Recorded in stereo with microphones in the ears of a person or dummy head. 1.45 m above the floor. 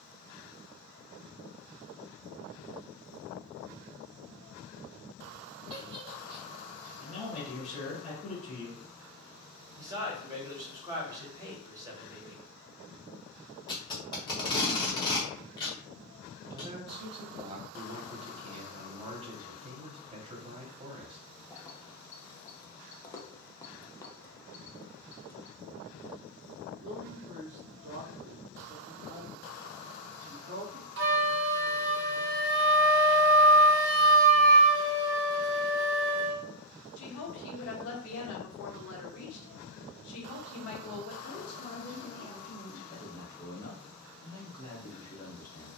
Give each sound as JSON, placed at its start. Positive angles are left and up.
{"t": 5.7, "sound": "a giggle", "side_deg": -35, "distance_m": 1.0}
{"t": 7.0, "sound": "a man speaking", "side_deg": 0, "distance_m": 0.9}
{"t": 9.8, "sound": "a man speaking", "side_deg": -15, "distance_m": 0.7}
{"t": 13.7, "sound": "tape being pulled", "side_deg": 30, "distance_m": 0.6}
{"t": 16.5, "sound": "a man speaking", "side_deg": -25, "distance_m": 0.7}
{"t": 21.5, "sound": "keys jangling", "side_deg": 15, "distance_m": 0.6}
{"t": 26.6, "sound": "a man speaking", "side_deg": -45, "distance_m": 0.6}
{"t": 31.0, "sound": "a flute", "side_deg": -70, "distance_m": 0.8}
{"t": 37.0, "sound": "a woman speaking", "side_deg": 80, "distance_m": 1.0}
{"t": 41.2, "sound": "a woman speaking", "side_deg": 50, "distance_m": 1.2}
{"t": 42.9, "sound": "a man speaking", "side_deg": 20, "distance_m": 0.8}